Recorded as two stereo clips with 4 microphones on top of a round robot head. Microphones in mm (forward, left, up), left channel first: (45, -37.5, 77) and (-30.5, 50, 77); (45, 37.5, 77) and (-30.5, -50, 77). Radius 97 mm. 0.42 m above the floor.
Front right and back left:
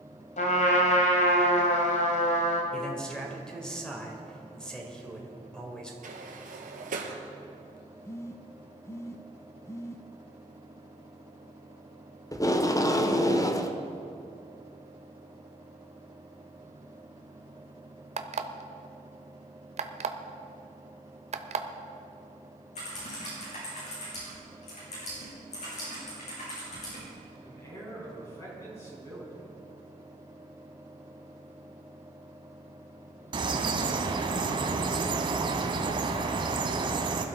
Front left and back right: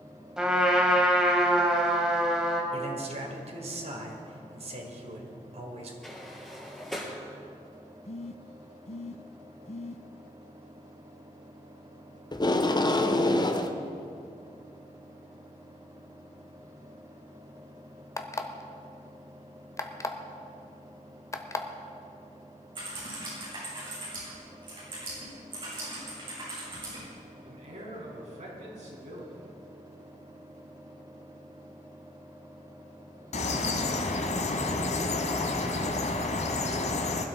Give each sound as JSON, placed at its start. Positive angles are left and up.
{"t": 0.4, "sound": "a trumpet", "azimuth_deg": -45, "distance_m": 2.5}
{"t": 2.7, "sound": "a man speaking", "azimuth_deg": -130, "distance_m": 2.5}
{"t": 6.0, "sound": "a sliding door", "azimuth_deg": 135, "distance_m": 2.0}
{"t": 8.1, "sound": "a phone buzzing", "azimuth_deg": 20, "distance_m": 1.0}
{"t": 12.3, "sound": "tape being pulled", "azimuth_deg": 5, "distance_m": 1.1}
{"t": 18.2, "sound": "an alarm clock", "azimuth_deg": 115, "distance_m": 1.0}
{"t": 22.8, "sound": "typing on a keyboard", "azimuth_deg": -80, "distance_m": 7.0}
{"t": 27.4, "sound": "a man speaking", "azimuth_deg": -115, "distance_m": 5.0}
{"t": 33.3, "sound": "a bird", "azimuth_deg": 80, "distance_m": 1.2}